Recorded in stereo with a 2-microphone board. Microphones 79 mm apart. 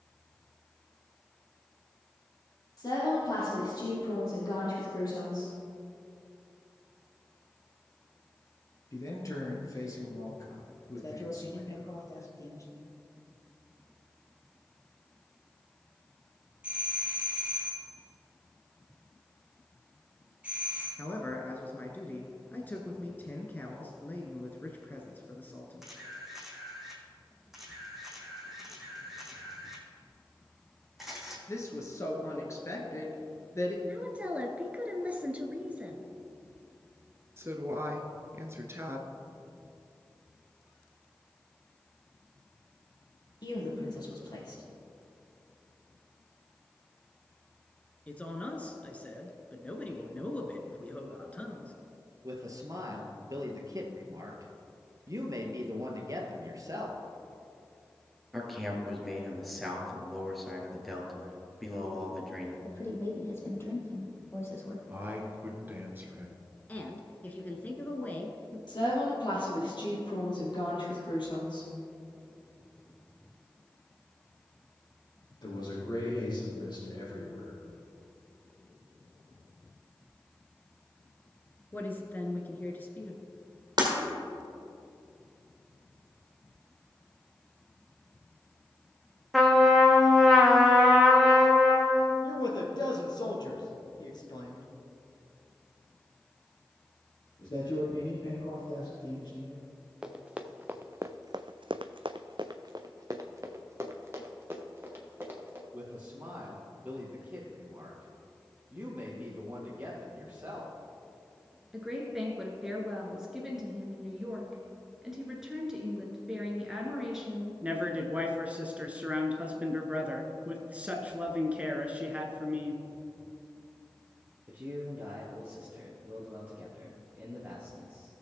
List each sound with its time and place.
2.8 s a woman speaking: 45° left (ahead or behind), 3.5 m
8.9 s a man speaking: 40° left (ahead or behind), 2.5 m
10.9 s a man speaking: 40° left (ahead or behind), 2.5 m
16.6 s a doorbell: 15° right (ahead or behind), 3.5 m
21.0 s a man speaking: 20° left (ahead or behind), 1.1 m
25.8 s a camera shutter: 5° right (ahead or behind), 2.5 m
31.5 s a woman speaking: 35° left (ahead or behind), 1.8 m
33.9 s a woman speaking: 15° right (ahead or behind), 1.3 m
37.4 s a woman speaking: 30° right (ahead or behind), 1.2 m
43.4 s a man speaking: 55° left (ahead or behind), 3.5 m
48.1 s a man speaking: 15° left (ahead or behind), 1.2 m
52.2 s a man speaking: 40° right (ahead or behind), 1.8 m
58.3 s a man speaking: centre (ahead or behind), 2 m
62.6 s a woman speaking: 30° left (ahead or behind), 2.5 m
64.9 s a man speaking: 25° right (ahead or behind), 1.8 m
66.7 s a woman speaking: 20° left (ahead or behind), 1.1 m
68.7 s a woman speaking: 60° left (ahead or behind), 3 m
75.4 s a man speaking: 55° left (ahead or behind), 4 m
81.7 s a woman speaking: 20° left (ahead or behind), 1.3 m
83.8 s breaking glass: 50° right (ahead or behind), 2.5 m
89.3 s a trumpet: centre (ahead or behind), 1.6 m
92.2 s a man speaking: 55° left (ahead or behind), 2.5 m
97.4 s a man speaking: 60° left (ahead or behind), 3 m
100.0 s running footsteps: 10° right (ahead or behind), 1.1 m; by 105.6 s 25° right (ahead or behind), 2.5 m
105.7 s a man speaking: 20° right (ahead or behind), 2.5 m
111.7 s a woman speaking: 5° right (ahead or behind), 1.4 m
117.6 s a man speaking: 15° right (ahead or behind), 1.2 m
124.5 s a man speaking: 20° right (ahead or behind), 1.9 m